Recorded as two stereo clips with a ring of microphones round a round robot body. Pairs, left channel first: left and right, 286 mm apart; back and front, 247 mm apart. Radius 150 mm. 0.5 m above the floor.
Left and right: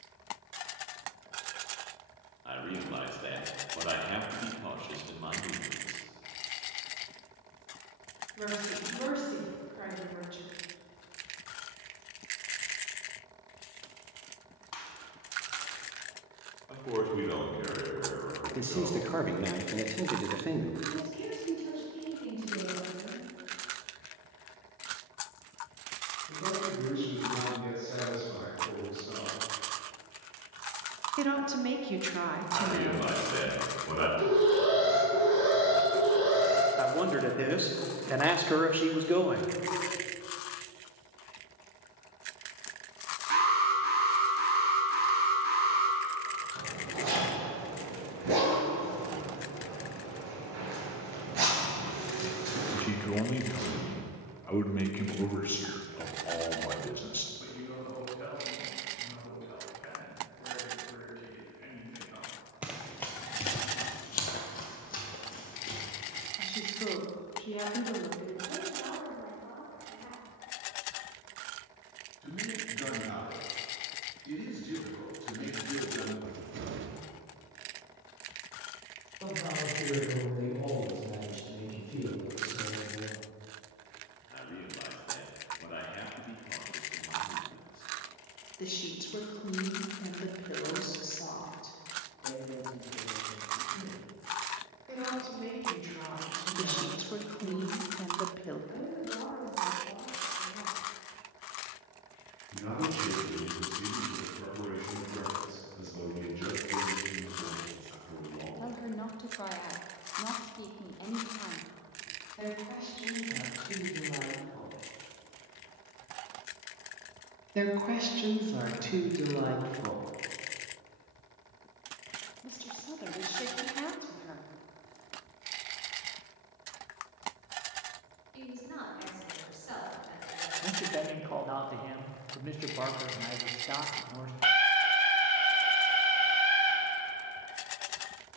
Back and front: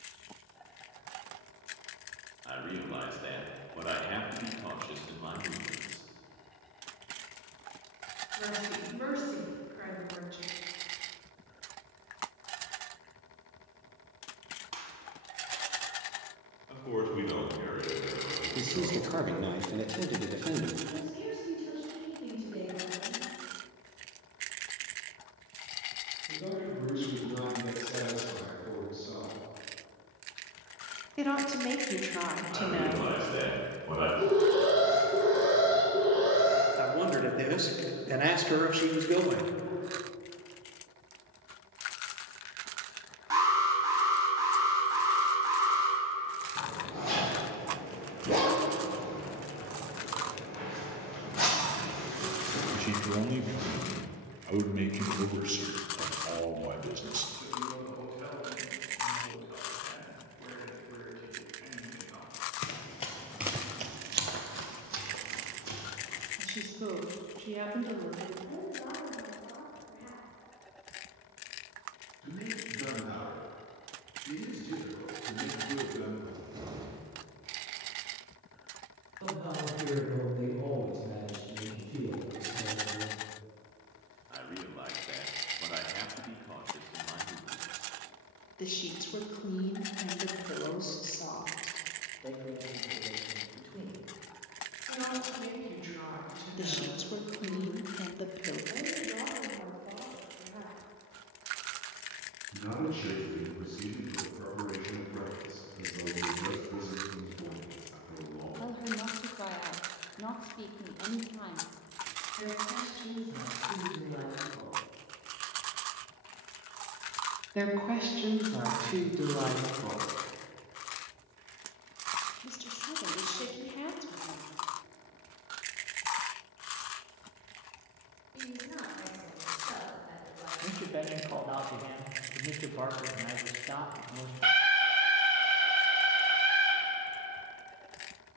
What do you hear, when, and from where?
2.5 s a man speaking: 40° right, 1.1 m
8.4 s a woman speaking: 25° right, 1.8 m
14.7 s a gunshot: 65° left, 1.0 m
16.7 s a man speaking: 165° right, 1.5 m
18.6 s a man speaking: 20° right, 0.7 m
20.8 s a woman speaking: 70° right, 2.5 m
26.3 s a man speaking: 110° right, 2.5 m
31.2 s a woman speaking: 90° right, 0.8 m
32.5 s a man speaking: 65° right, 1.9 m
34.2 s an alarm: 75° right, 2.5 m
36.8 s a man speaking: 10° right, 0.7 m
43.3 s an alarm: 70° right, 1.3 m
46.5 s a zipper: 90° right, 3 m
52.7 s a man speaking: 15° left, 0.8 m
57.4 s a man speaking: 35° right, 3.5 m
62.6 s running footsteps: 175° right, 0.6 m; by 66.3 s 25° left, 1.9 m
66.4 s a woman speaking: 35° left, 0.9 m
68.4 s a woman speaking: 135° right, 1.9 m
72.2 s a man speaking: 135° right, 3 m
76.2 s a cupboard door: 65° right, 0.5 m
79.2 s a man speaking: 10° right, 3 m
84.3 s a man speaking: 70° left, 0.8 m
88.6 s a woman speaking: 135° left, 1.1 m
92.2 s a man speaking: 95° left, 1.5 m
94.9 s a woman speaking: 15° right, 2.5 m
96.6 s a woman speaking: 165° left, 0.7 m
98.7 s a woman speaking: 50° left, 1.3 m
102.5 s a man speaking: 135° right, 3 m
108.6 s a woman speaking: 145° left, 0.7 m
112.4 s a woman speaking: 170° left, 1.9 m
117.5 s a woman speaking: 75° right, 0.9 m
122.4 s a woman speaking: 165° left, 0.9 m
128.3 s a woman speaking: 80° right, 2 m
130.6 s a man speaking: 25° right, 0.7 m
134.4 s a scream: 20° right, 3 m